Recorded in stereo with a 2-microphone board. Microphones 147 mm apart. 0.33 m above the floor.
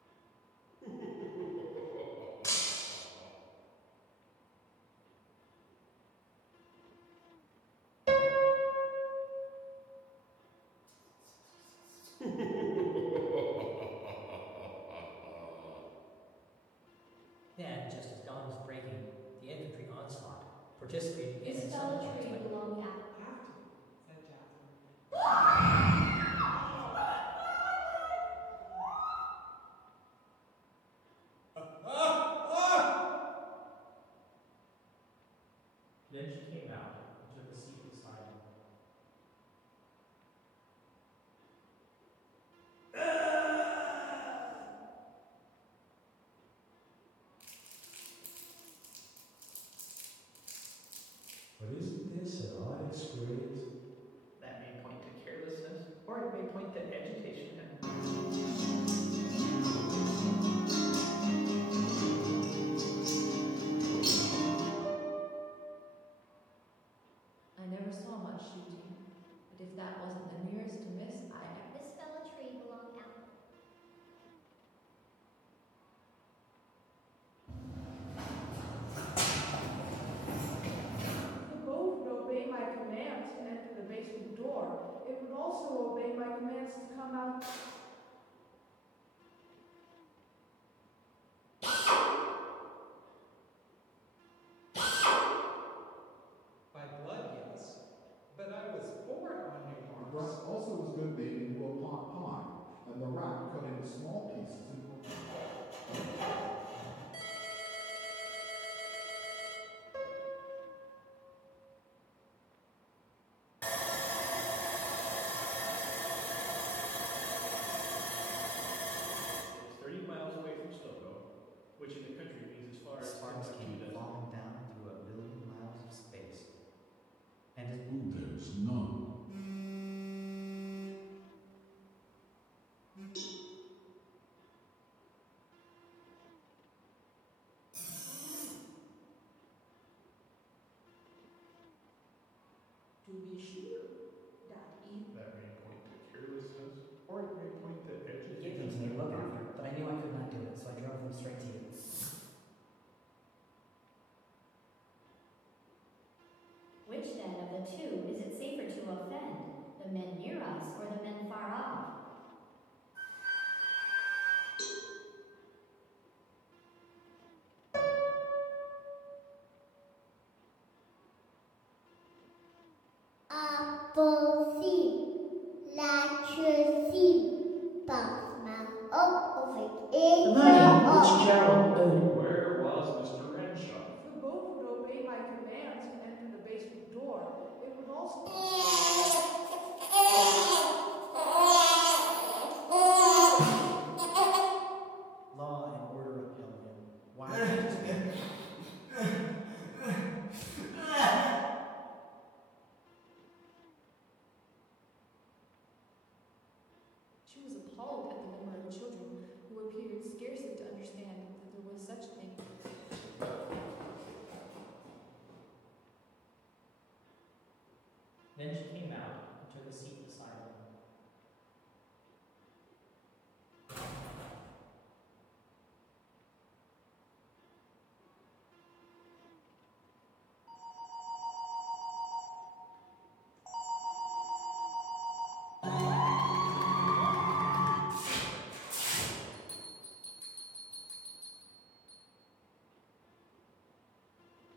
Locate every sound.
0.8 s laughter: 25° left (ahead or behind), 0.9 m
2.4 s breaking glass: 20° left (ahead or behind), 0.5 m
8.1 s a piano: 45° right (ahead or behind), 0.6 m
10.9 s whispering: 10° left (ahead or behind), 2.0 m
12.2 s laughter: 5° right (ahead or behind), 0.8 m
17.6 s a man speaking: 5° left (ahead or behind), 1.0 m
21.4 s a woman speaking: 35° right (ahead or behind), 1.7 m
23.1 s a woman speaking: 50° left (ahead or behind), 1.6 m
25.1 s a scream: 20° left (ahead or behind), 0.9 m
31.6 s a scream: 35° right (ahead or behind), 1.3 m
36.1 s a man speaking: 45° right (ahead or behind), 2.0 m
42.9 s a shout: 10° left (ahead or behind), 0.9 m
47.4 s crumpling: 10° right (ahead or behind), 0.9 m
51.6 s a man speaking: 25° right (ahead or behind), 1.4 m
54.4 s a man speaking: 10° left (ahead or behind), 1.2 m
57.8 s a guitar: 30° left (ahead or behind), 1.2 m
64.8 s a piano: 25° right (ahead or behind), 1.9 m
67.6 s a woman speaking: 30° left (ahead or behind), 0.9 m
71.7 s a woman speaking: 5° left (ahead or behind), 1.0 m
77.5 s running footsteps: 15° right (ahead or behind), 1.7 m; by 81.2 s 65° left (ahead or behind), 1.8 m
81.3 s a woman speaking: 10° right (ahead or behind), 1.0 m
87.4 s a gunshot: 5° right (ahead or behind), 1.1 m
91.6 s a drill: 50° left (ahead or behind), 1.5 m
96.7 s a woman speaking: centre (ahead or behind), 1.4 m
100.0 s a man speaking: 60° left (ahead or behind), 1.7 m
105.0 s sawing: 45° left (ahead or behind), 2 m
107.1 s a ringtone: 30° left (ahead or behind), 1.0 m
109.9 s a piano: 25° right (ahead or behind), 0.8 m
113.6 s sawing: 10° left (ahead or behind), 0.6 m
119.5 s a man speaking: 5° left (ahead or behind), 0.9 m
123.0 s a man speaking: 5° left (ahead or behind), 1.0 m
127.9 s a man speaking: 25° right (ahead or behind), 1.4 m
129.3 s a phone buzzing: 80° left, 2 m
133.2 s a cowbell: 85° left, 1.9 m
137.7 s a zipper: 30° right (ahead or behind), 0.7 m
143.0 s a woman speaking: 5° left (ahead or behind), 0.9 m
145.1 s a man speaking: 20° right (ahead or behind), 1.2 m
148.3 s a man speaking: 30° right (ahead or behind), 1.0 m
151.7 s a whoosh: centre (ahead or behind), 2 m
156.9 s a woman speaking: 10° left (ahead or behind), 1.3 m
162.9 s a flute: 20° left (ahead or behind), 1.9 m
164.6 s a cowbell: 5° right (ahead or behind), 1.4 m
167.7 s a piano: 20° left (ahead or behind), 0.7 m
173.3 s singing: 5° right (ahead or behind), 0.7 m
180.2 s a woman speaking: 25° right (ahead or behind), 1.2 m
182.1 s a man speaking: 25° left (ahead or behind), 1.5 m
183.9 s a woman speaking: 25° right (ahead or behind), 0.9 m
188.3 s a baby crying: 35° right (ahead or behind), 0.7 m
193.4 s a snare drum: 10° right (ahead or behind), 1.3 m
195.3 s a man speaking: centre (ahead or behind), 1.0 m
197.3 s crying: 45° right (ahead or behind), 1.8 m
200.3 s tearing paper: 60° left (ahead or behind), 1.0 m
207.3 s a woman speaking: 5° left (ahead or behind), 1.0 m
212.4 s running footsteps: 15° right (ahead or behind), 0.6 m; by 215.4 s 20° right (ahead or behind), 3.5 m
218.4 s a man speaking: 50° left (ahead or behind), 1.4 m
223.7 s an explosion: 15° right (ahead or behind), 1.1 m
230.5 s a phone ringing: 5° right (ahead or behind), 1.4 m
235.6 s a clap: 30° left (ahead or behind), 0.7 m
237.9 s tearing paper: 30° right (ahead or behind), 1.8 m
239.3 s a bell: 40° left (ahead or behind), 1.9 m